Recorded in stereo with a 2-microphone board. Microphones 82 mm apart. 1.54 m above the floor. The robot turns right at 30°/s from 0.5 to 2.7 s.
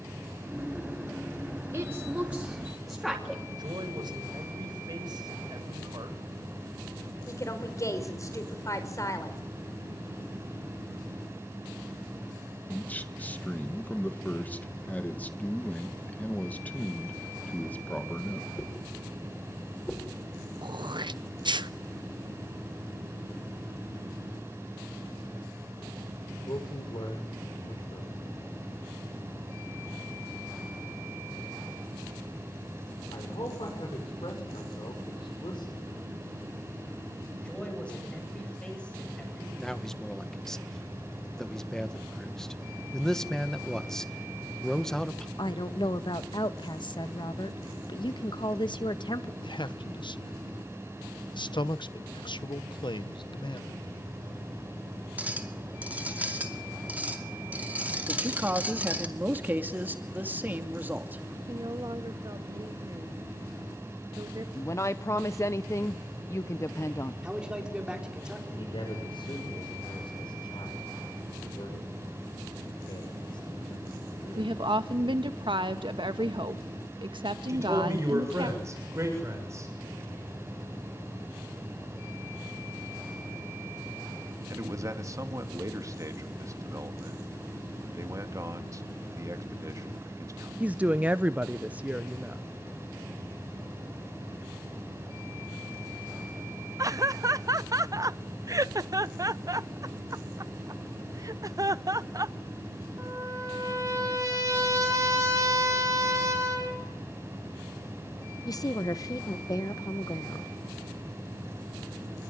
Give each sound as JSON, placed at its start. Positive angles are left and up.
{"t": 1.7, "sound": "a woman speaking", "side_deg": -30, "distance_m": 3.5}
{"t": 3.6, "sound": "a man speaking", "side_deg": -60, "distance_m": 7.0}
{"t": 7.3, "sound": "a woman speaking", "side_deg": 40, "distance_m": 5.0}
{"t": 12.7, "sound": "a man speaking", "side_deg": 20, "distance_m": 2.0}
{"t": 18.6, "sound": "a whoosh", "side_deg": 15, "distance_m": 5.5}
{"t": 20.6, "sound": "throat clearing", "side_deg": -70, "distance_m": 0.7}
{"t": 26.4, "sound": "a man speaking", "side_deg": 65, "distance_m": 4.5}
{"t": 33.1, "sound": "a man speaking", "side_deg": 75, "distance_m": 6.5}
{"t": 37.4, "sound": "a man speaking", "side_deg": 15, "distance_m": 8.0}
{"t": 39.6, "sound": "a man speaking", "side_deg": 5, "distance_m": 1.6}
{"t": 45.4, "sound": "a woman speaking", "side_deg": 70, "distance_m": 1.5}
{"t": 49.4, "sound": "a man speaking", "side_deg": 70, "distance_m": 0.9}
{"t": 55.2, "sound": "a clink", "side_deg": -20, "distance_m": 2.5}
{"t": 58.1, "sound": "a man speaking", "side_deg": -25, "distance_m": 2.5}
{"t": 61.5, "sound": "a woman speaking", "side_deg": -55, "distance_m": 2.0}
{"t": 64.5, "sound": "a woman speaking", "side_deg": 35, "distance_m": 0.8}
{"t": 67.2, "sound": "a man speaking", "side_deg": -10, "distance_m": 5.5}
{"t": 68.5, "sound": "a man speaking", "side_deg": 75, "distance_m": 7.0}
{"t": 74.4, "sound": "a woman speaking", "side_deg": -80, "distance_m": 1.8}
{"t": 77.5, "sound": "a man speaking", "side_deg": -35, "distance_m": 6.5}
{"t": 84.5, "sound": "a man speaking", "side_deg": -40, "distance_m": 2.5}
{"t": 90.6, "sound": "a woman speaking", "side_deg": -20, "distance_m": 0.7}
{"t": 96.8, "sound": "laughter", "side_deg": -45, "distance_m": 0.5}
{"t": 103.0, "sound": "a trumpet", "side_deg": -40, "distance_m": 7.0}
{"t": 108.5, "sound": "a woman speaking", "side_deg": 50, "distance_m": 1.3}